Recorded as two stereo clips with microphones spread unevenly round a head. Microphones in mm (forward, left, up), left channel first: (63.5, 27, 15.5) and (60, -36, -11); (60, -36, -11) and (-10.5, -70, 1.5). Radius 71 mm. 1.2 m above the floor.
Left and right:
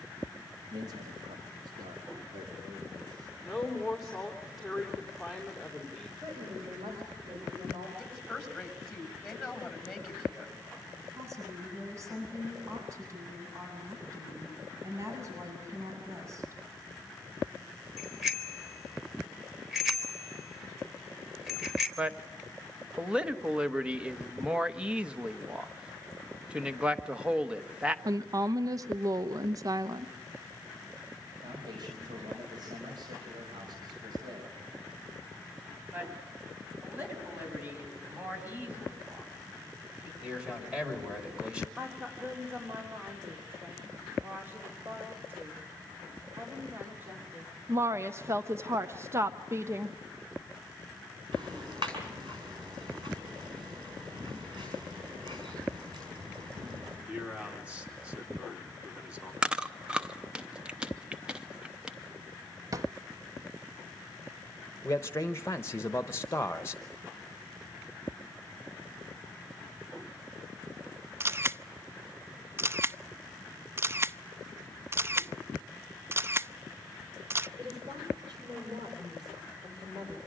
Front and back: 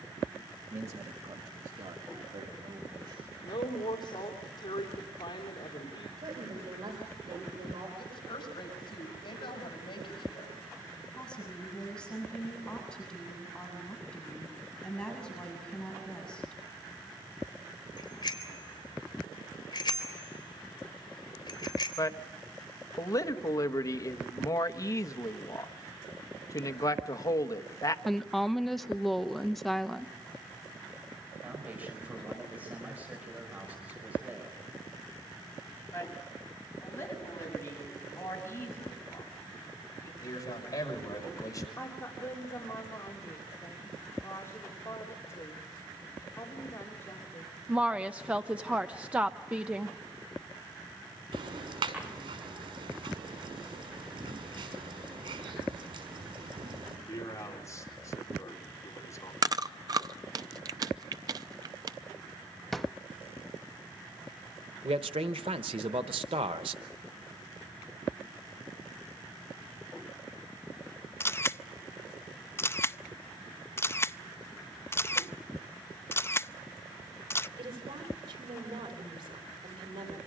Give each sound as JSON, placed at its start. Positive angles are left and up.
{"t": 0.7, "sound": "a man speaking", "azimuth_deg": -95, "distance_m": 1.9}
{"t": 3.4, "sound": "a woman speaking", "azimuth_deg": -5, "distance_m": 3.5}
{"t": 6.2, "sound": "a woman speaking", "azimuth_deg": -130, "distance_m": 5.5}
{"t": 8.0, "sound": "a woman speaking", "azimuth_deg": 5, "distance_m": 7.5}
{"t": 11.1, "sound": "a woman speaking", "azimuth_deg": -55, "distance_m": 7.5}
{"t": 18.0, "sound": "a bicycle bell", "azimuth_deg": -5, "distance_m": 3.5}
{"t": 22.0, "sound": "a man speaking", "azimuth_deg": -20, "distance_m": 1.2}
{"t": 28.1, "sound": "a woman speaking", "azimuth_deg": -60, "distance_m": 0.7}
{"t": 31.4, "sound": "a man speaking", "azimuth_deg": -85, "distance_m": 4.5}
{"t": 35.9, "sound": "a man speaking", "azimuth_deg": -30, "distance_m": 9.0}
{"t": 40.2, "sound": "a man speaking", "azimuth_deg": -15, "distance_m": 6.0}
{"t": 41.8, "sound": "a woman speaking", "azimuth_deg": -30, "distance_m": 3.0}
{"t": 47.7, "sound": "a woman speaking", "azimuth_deg": -75, "distance_m": 0.7}
{"t": 51.3, "sound": "ticking", "azimuth_deg": -150, "distance_m": 6.0}
{"t": 57.1, "sound": "a man speaking", "azimuth_deg": -20, "distance_m": 4.0}
{"t": 59.4, "sound": "chewing", "azimuth_deg": -130, "distance_m": 0.7}
{"t": 62.7, "sound": "a drawer", "azimuth_deg": -80, "distance_m": 0.5}
{"t": 64.8, "sound": "a man speaking", "azimuth_deg": 160, "distance_m": 0.7}
{"t": 71.2, "sound": "a camera shutter", "azimuth_deg": -30, "distance_m": 0.5}
{"t": 77.6, "sound": "a woman speaking", "azimuth_deg": -145, "distance_m": 5.0}